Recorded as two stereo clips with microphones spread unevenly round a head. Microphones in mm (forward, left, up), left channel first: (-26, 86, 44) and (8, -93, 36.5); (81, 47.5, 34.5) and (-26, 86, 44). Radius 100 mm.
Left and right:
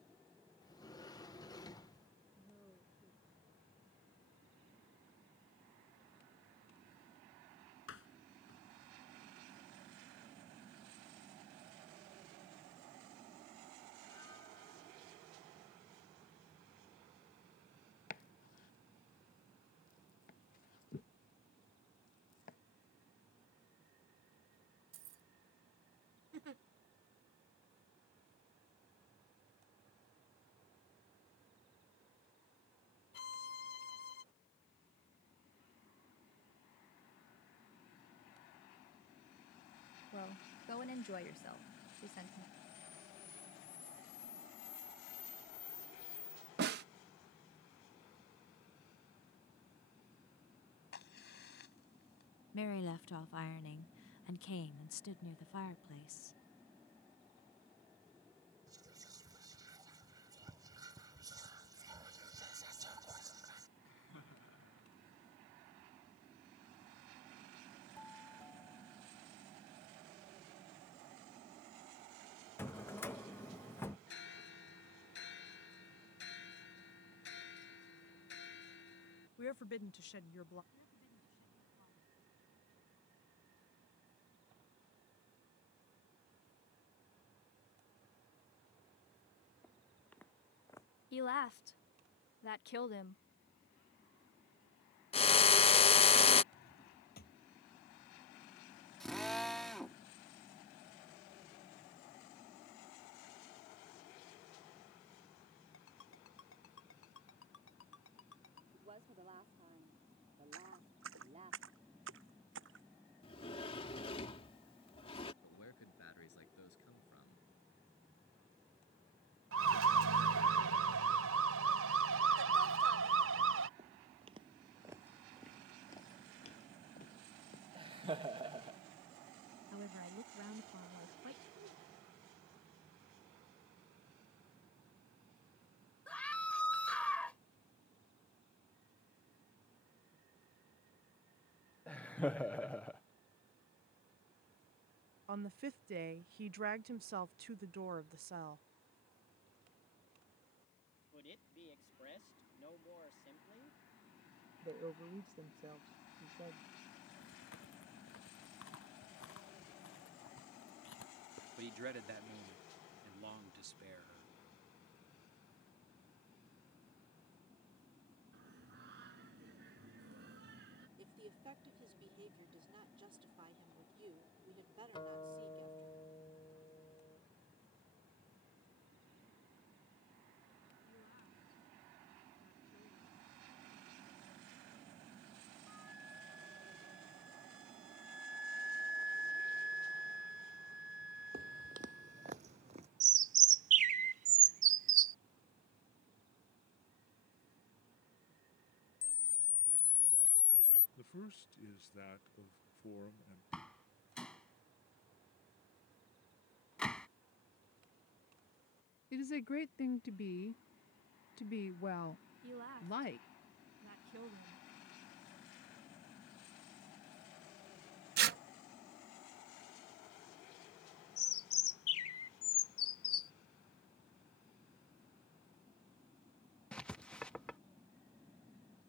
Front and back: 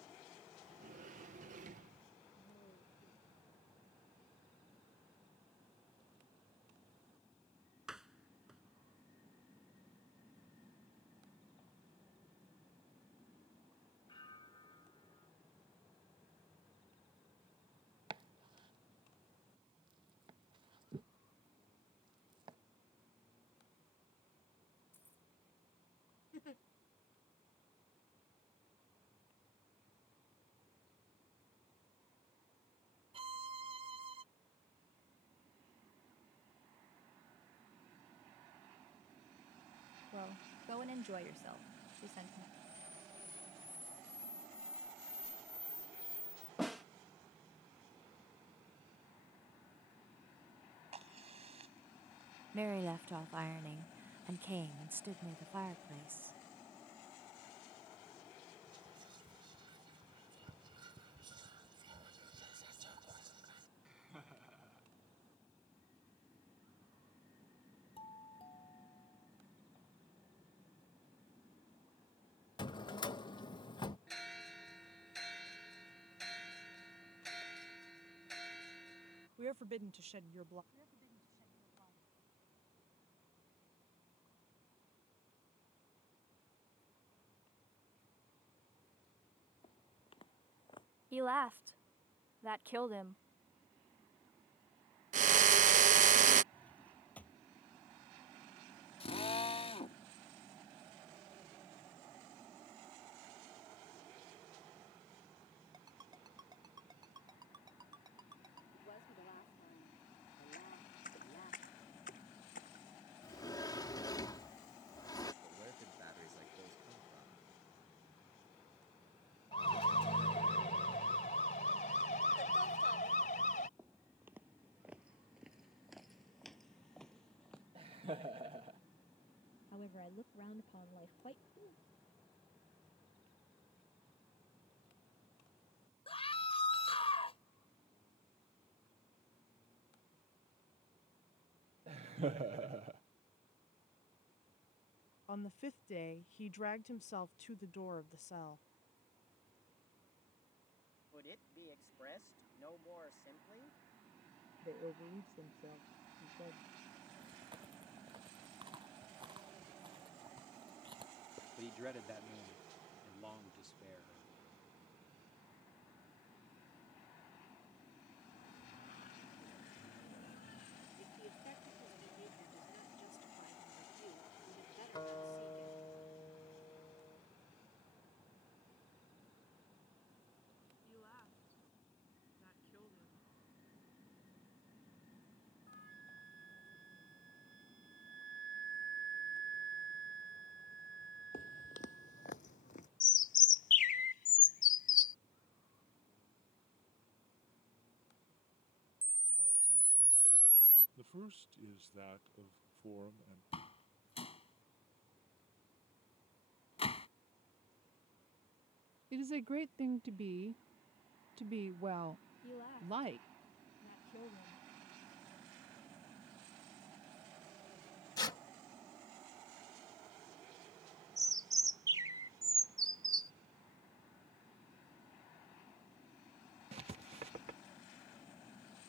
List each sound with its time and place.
0.6 s a sliding door: 170° left
2.4 s a woman speaking: 10° left
7.9 s a door slam: 75° left
14.1 s a bell: 30° left
18.1 s chopping: 135° left
24.9 s keys jangling: 100° right
26.3 s a giggle: 45° right
33.1 s a violin: 130° left
40.1 s a woman speaking: 145° left
42.5 s a camera shutter: 35° left
46.6 s a snare drum: 115° right
50.9 s a crack: 135° left
52.5 s a woman speaking: 85° left
58.7 s whispering: 145° right
63.9 s laughter: 75° left
68.0 s a doorbell: 15° left
72.6 s a drawer: 25° left
74.1 s a bell: 70° left
79.4 s a woman speaking: 130° left
80.7 s a woman speaking: 100° left
89.6 s footsteps: 15° left; by 90.9 s 25° left
91.1 s a woman speaking: 85° left
95.1 s a drill: 160° left
96.5 s a drawer: 60° left
99.0 s a drill: 10° left
105.7 s a ringtone: 110° left
108.7 s a woman speaking: 20° right
110.5 s footsteps: 60° right; by 112.8 s 50° right
113.2 s a sliding door: 35° left
115.4 s a man speaking: 100° left
119.5 s a siren: 80° right; by 123.7 s 60° right
123.8 s footsteps: 130° right; by 127.6 s 65° left
127.8 s laughter: 145° right
129.7 s a woman speaking: 70° right
136.1 s a scream: 15° left
141.9 s laughter: 175° right
145.3 s a woman speaking: 40° right
151.1 s a man speaking: 45° left
154.6 s a woman speaking: 145° right
157.2 s chewing: 115° left
161.6 s a man speaking: 115° right
168.3 s singing: 45° right
171.0 s a woman speaking: 15° right
174.9 s a guitar: 35° left
180.8 s a woman speaking: 55° left
185.7 s a flute: 165° right
191.3 s footsteps: 40° right; by 192.9 s 20° right
193.0 s a bird: 25° right
199.0 s a camera shutter: 85° left
201.0 s a man speaking: 130° left
203.5 s a door slam: 15° left
209.1 s a woman speaking: 130° left
212.4 s a woman speaking: 55° right
218.2 s tearing paper: 85° right
221.2 s a bird: 100° left
226.7 s writing: straight behind